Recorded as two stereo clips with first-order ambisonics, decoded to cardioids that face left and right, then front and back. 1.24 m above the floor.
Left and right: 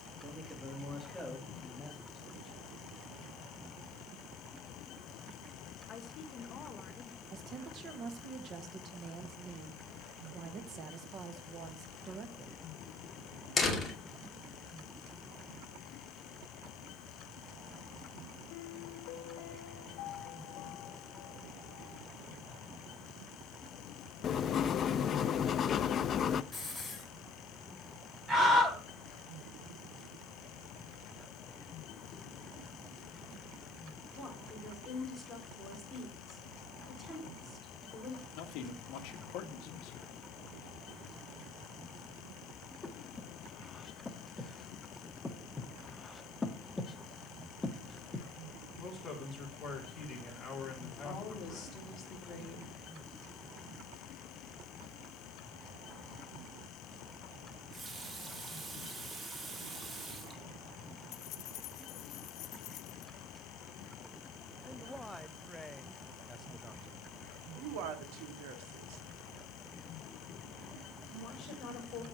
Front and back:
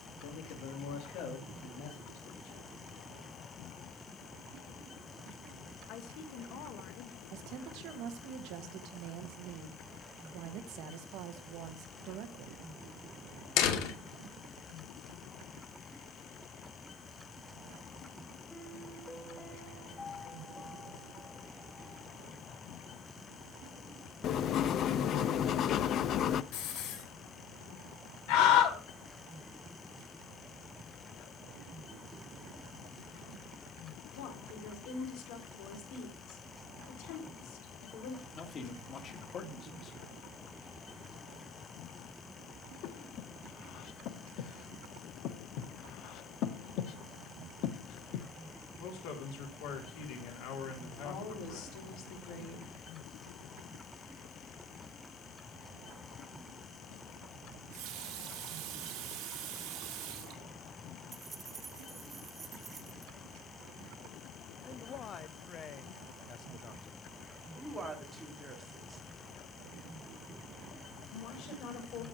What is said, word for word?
Then we can learn Morse code and message to each other. I speak in all languages. As temperature must be adjusted to man's need, climate satisfies wants correctly. Indestructible as these, the tempest, the wind. Nothing much importance in this. Most ovens require heating an hour in the pound. All of this stirs the grain. Why, pray? Asked the doctor. Who are the two nurses? Why should not a full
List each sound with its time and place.
0.2 s a man speaking: 10° right, 2.5 m; by 2.8 s 5° left, 4 m
5.9 s a woman speaking: 30° left, 1.6 m
7.3 s a woman speaking: 145° right, 1.7 m
13.6 s a door slam: 20° left, 2.5 m
18.5 s a piano: 80° left, 1.2 m
24.2 s writing: 40° left, 0.5 m
26.5 s a hiss: 10° left, 3.5 m
28.3 s a scream: 5° right, 3 m
34.1 s a woman speaking: 5° left, 4 m
38.4 s a man speaking: 60° left, 1.8 m
42.8 s breathing: 15° left, 0.9 m
48.8 s a man speaking: 20° left, 4 m
51.0 s a woman speaking: 30° left, 3.5 m
57.5 s a running tap: 160° right, 1.8 m
61.1 s keys jangling: 115° left, 0.9 m
64.6 s a man speaking: 5° left, 0.6 m
67.5 s a woman speaking: 100° right, 2 m
71.1 s a woman speaking: 40° left, 6 m